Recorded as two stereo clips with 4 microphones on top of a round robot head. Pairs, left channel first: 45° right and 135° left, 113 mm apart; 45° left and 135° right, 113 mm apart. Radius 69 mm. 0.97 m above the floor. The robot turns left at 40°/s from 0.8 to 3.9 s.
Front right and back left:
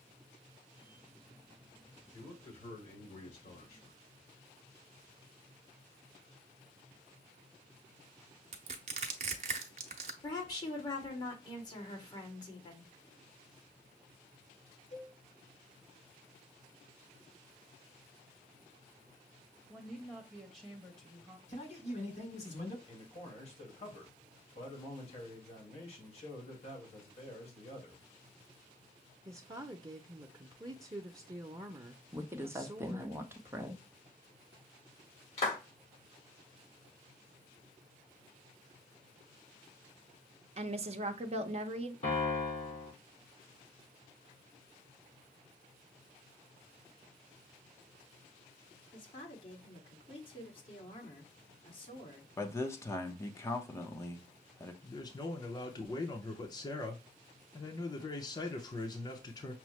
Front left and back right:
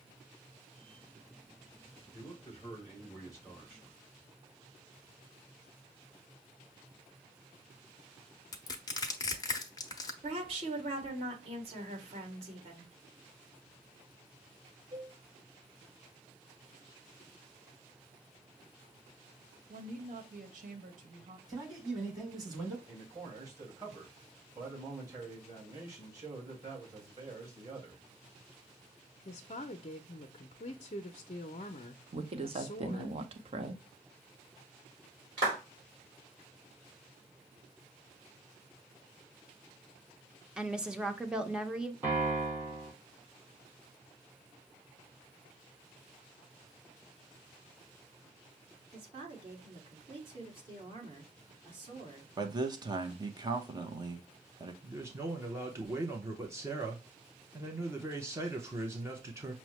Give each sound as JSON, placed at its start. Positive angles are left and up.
{"t": 2.1, "sound": "a man speaking", "azimuth_deg": -10, "distance_m": 3.5}
{"t": 8.5, "sound": "crushing", "azimuth_deg": 100, "distance_m": 0.7}
{"t": 10.2, "sound": "a woman speaking", "azimuth_deg": -100, "distance_m": 1.7}
{"t": 14.9, "sound": "a cowbell", "azimuth_deg": -80, "distance_m": 1.4}
{"t": 19.7, "sound": "a woman speaking", "azimuth_deg": -130, "distance_m": 1.2}
{"t": 21.5, "sound": "a man speaking", "azimuth_deg": -75, "distance_m": 3.5}
{"t": 22.9, "sound": "a man speaking", "azimuth_deg": -75, "distance_m": 2.0}
{"t": 29.2, "sound": "a woman speaking", "azimuth_deg": 75, "distance_m": 0.6}
{"t": 32.1, "sound": "a woman speaking", "azimuth_deg": -160, "distance_m": 0.9}
{"t": 35.4, "sound": "a clap", "azimuth_deg": -80, "distance_m": 3.0}
{"t": 40.6, "sound": "a woman speaking", "azimuth_deg": 145, "distance_m": 0.7}
{"t": 42.0, "sound": "a piano", "azimuth_deg": -65, "distance_m": 3.5}
{"t": 48.9, "sound": "a woman speaking", "azimuth_deg": -90, "distance_m": 1.8}
{"t": 52.4, "sound": "a man speaking", "azimuth_deg": -100, "distance_m": 0.9}
{"t": 54.8, "sound": "a man speaking", "azimuth_deg": -80, "distance_m": 0.8}